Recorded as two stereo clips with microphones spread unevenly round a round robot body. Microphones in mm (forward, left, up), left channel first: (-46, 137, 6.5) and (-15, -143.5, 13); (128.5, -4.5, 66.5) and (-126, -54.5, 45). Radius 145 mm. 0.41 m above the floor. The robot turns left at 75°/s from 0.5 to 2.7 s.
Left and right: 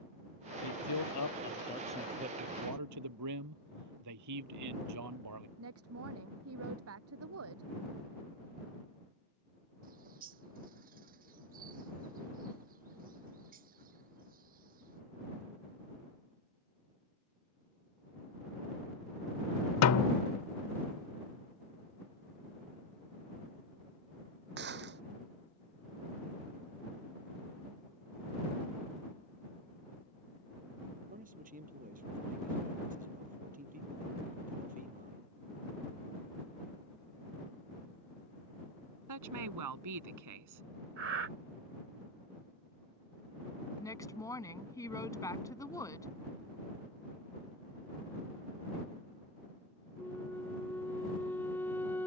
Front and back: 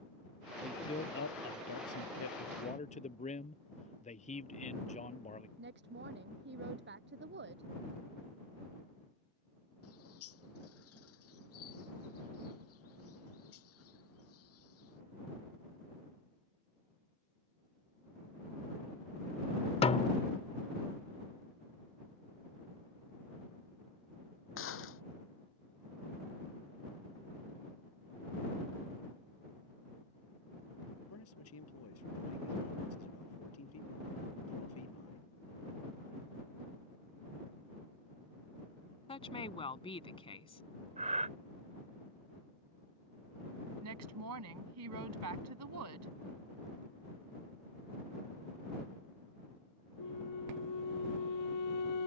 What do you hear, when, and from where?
0.6 s a man speaking: 105° left; by 5.5 s 50° right
5.6 s a woman speaking: 120° right
9.8 s a bird: 20° right
19.8 s a snare drum: 80° left
24.6 s a gunshot: 30° right
31.1 s a man speaking: 20° right
39.1 s a woman speaking: 60° right
41.0 s breathing: 115° right
43.8 s a woman speaking: 175° left
50.0 s a flute: 10° left